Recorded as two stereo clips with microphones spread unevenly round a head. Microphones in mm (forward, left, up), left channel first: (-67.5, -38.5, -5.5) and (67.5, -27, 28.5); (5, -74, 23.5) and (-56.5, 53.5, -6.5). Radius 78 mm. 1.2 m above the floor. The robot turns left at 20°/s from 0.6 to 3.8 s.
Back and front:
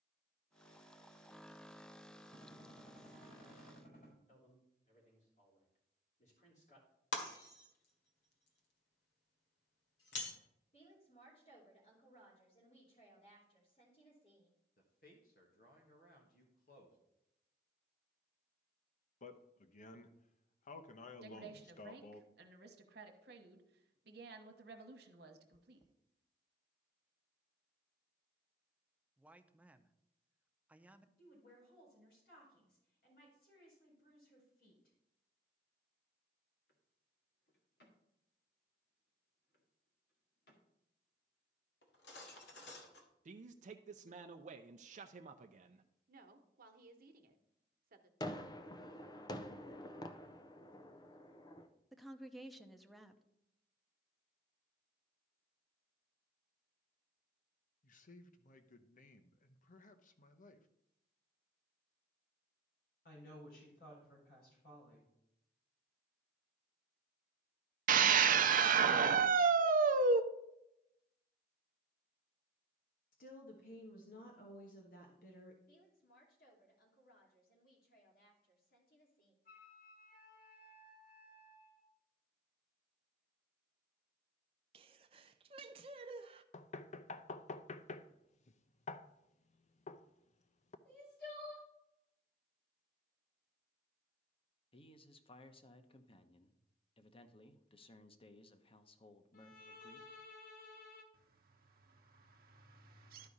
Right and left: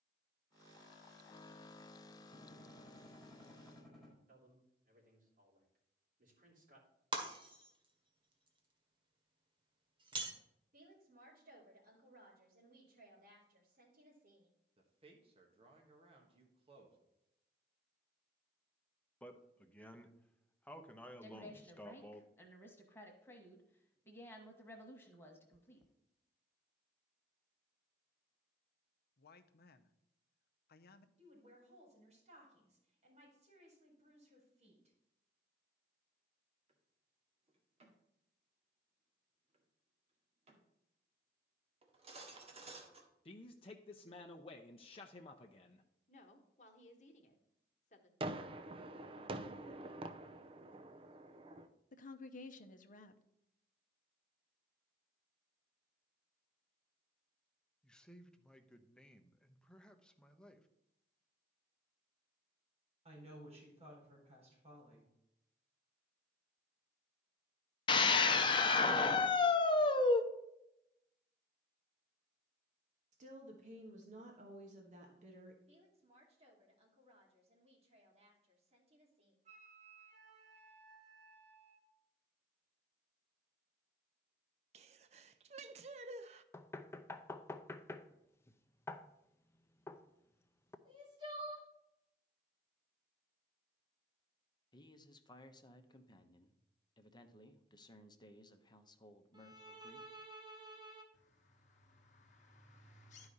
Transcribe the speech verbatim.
Felix marched over to Uncle Roger's and we trailed after, scenting a scene. The fates are drawing around you close. But again, how can I alone Degradation of stop rank, all... an aristocratic prelude, began what the revolution was to complete. White man, I am... You would wear holes in her stockings and might seriously bruise her feet. Please take this man away and shut him up again. No, while he is eating it, said the... The congregation is rapt. You saved my good name and perhaps my life. I know what she thought of her past folly. Still, the pain was not always of that bitter... Felix marched over to Uncle Roger's and we trailed after, scenting a scene. He is his fireside companion, evidently discerns days of household mirth or grief.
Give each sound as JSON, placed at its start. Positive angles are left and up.
{"t": 2.3, "sound": "a gunshot", "azimuth_deg": -120, "distance_m": 4.5}
{"t": 4.3, "sound": "a man speaking", "azimuth_deg": 140, "distance_m": 3.5}
{"t": 7.1, "sound": "breaking glass", "azimuth_deg": 175, "distance_m": 1.6}
{"t": 10.7, "sound": "a woman speaking", "azimuth_deg": 140, "distance_m": 3.0}
{"t": 14.8, "sound": "a man speaking", "azimuth_deg": 165, "distance_m": 1.5}
{"t": 19.2, "sound": "a man speaking", "azimuth_deg": -145, "distance_m": 1.0}
{"t": 21.2, "sound": "a woman speaking", "azimuth_deg": 15, "distance_m": 1.2}
{"t": 25.5, "sound": "chewing", "azimuth_deg": 5, "distance_m": 0.7}
{"t": 29.2, "sound": "a man speaking", "azimuth_deg": -80, "distance_m": 0.7}
{"t": 31.2, "sound": "a woman speaking", "azimuth_deg": 160, "distance_m": 4.5}
{"t": 36.7, "sound": "a drawer", "azimuth_deg": 165, "distance_m": 1.8}
{"t": 41.8, "sound": "cutlery clinking", "azimuth_deg": 165, "distance_m": 1.6}
{"t": 43.2, "sound": "a man speaking", "azimuth_deg": -15, "distance_m": 0.5}
{"t": 46.1, "sound": "a woman speaking", "azimuth_deg": -15, "distance_m": 1.1}
{"t": 48.2, "sound": "a gunshot", "azimuth_deg": 145, "distance_m": 0.6}
{"t": 51.9, "sound": "a woman speaking", "azimuth_deg": -95, "distance_m": 0.7}
{"t": 57.8, "sound": "a man speaking", "azimuth_deg": -150, "distance_m": 0.9}
{"t": 63.0, "sound": "a woman speaking", "azimuth_deg": 160, "distance_m": 4.5}
{"t": 67.9, "sound": "a scream", "azimuth_deg": -5, "distance_m": 0.8}
{"t": 73.1, "sound": "a woman speaking", "azimuth_deg": 150, "distance_m": 1.3}
{"t": 75.7, "sound": "a woman speaking", "azimuth_deg": 160, "distance_m": 3.0}
{"t": 79.5, "sound": "a flute", "azimuth_deg": 155, "distance_m": 1.7}
{"t": 84.7, "sound": "a sneeze", "azimuth_deg": 65, "distance_m": 0.5}
{"t": 86.5, "sound": "knocking", "azimuth_deg": -130, "distance_m": 0.6}
{"t": 90.8, "sound": "crying", "azimuth_deg": 175, "distance_m": 3.5}
{"t": 94.7, "sound": "a man speaking", "azimuth_deg": -130, "distance_m": 0.9}
{"t": 99.3, "sound": "a violin", "azimuth_deg": 175, "distance_m": 1.1}
{"t": 101.1, "sound": "a bird", "azimuth_deg": -15, "distance_m": 0.9}